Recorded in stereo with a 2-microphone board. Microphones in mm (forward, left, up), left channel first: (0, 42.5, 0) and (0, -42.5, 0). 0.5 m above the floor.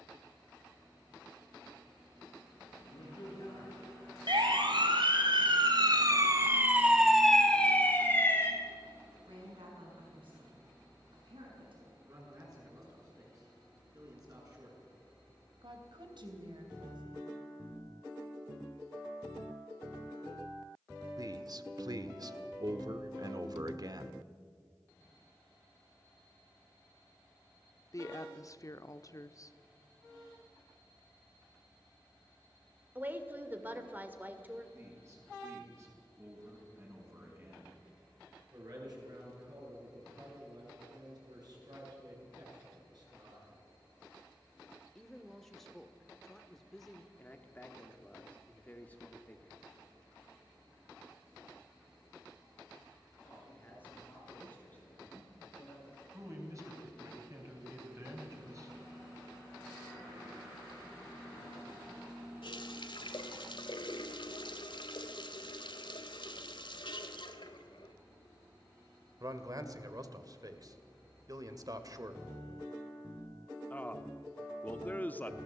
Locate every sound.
2.9 s a man speaking: 45° left (ahead or behind), 10 m; by 4.2 s 55° left (ahead or behind), 8.5 m
4.3 s a siren: 65° right (ahead or behind), 3.5 m; by 8.5 s 30° left (ahead or behind), 3 m
9.1 s a woman speaking: 80° right, 6 m
12.1 s a man speaking: 45° right (ahead or behind), 8 m
15.6 s a woman speaking: 65° right (ahead or behind), 3.5 m
21.2 s a man speaking: 50° right (ahead or behind), 1.1 m
27.9 s a woman speaking: 40° left (ahead or behind), 0.8 m
33.0 s a woman speaking: 20° right (ahead or behind), 1.8 m
34.7 s a man speaking: 35° right (ahead or behind), 5 m
38.5 s a man speaking: 50° right (ahead or behind), 7.5 m
45.0 s a woman speaking: 5° left (ahead or behind), 1.2 m
47.2 s a man speaking: 20° left (ahead or behind), 1.4 m
53.2 s a man speaking: 25° left (ahead or behind), 6.5 m
56.1 s a man speaking: 40° right (ahead or behind), 4 m
62.4 s a running tap: 70° left (ahead or behind), 1.5 m
69.2 s a man speaking: 45° right (ahead or behind), 1.7 m
73.7 s a man speaking: 20° left (ahead or behind), 0.9 m